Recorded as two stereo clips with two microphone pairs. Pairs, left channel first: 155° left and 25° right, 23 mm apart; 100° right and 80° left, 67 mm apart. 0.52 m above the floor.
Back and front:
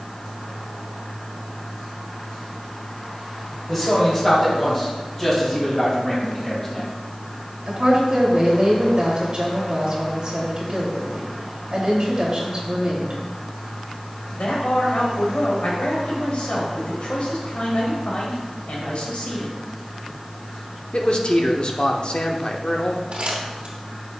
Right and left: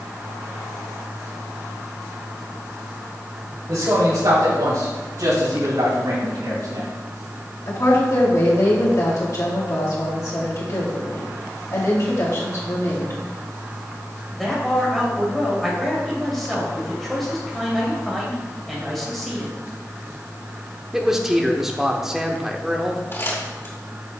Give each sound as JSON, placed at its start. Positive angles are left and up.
{"t": 3.7, "sound": "a man speaking", "azimuth_deg": 90, "distance_m": 2.0}
{"t": 7.7, "sound": "a woman speaking", "azimuth_deg": -75, "distance_m": 2.5}
{"t": 14.3, "sound": "a man speaking", "azimuth_deg": 170, "distance_m": 2.0}
{"t": 20.9, "sound": "a man speaking", "azimuth_deg": 160, "distance_m": 0.9}
{"t": 23.1, "sound": "crumpling", "azimuth_deg": -50, "distance_m": 3.0}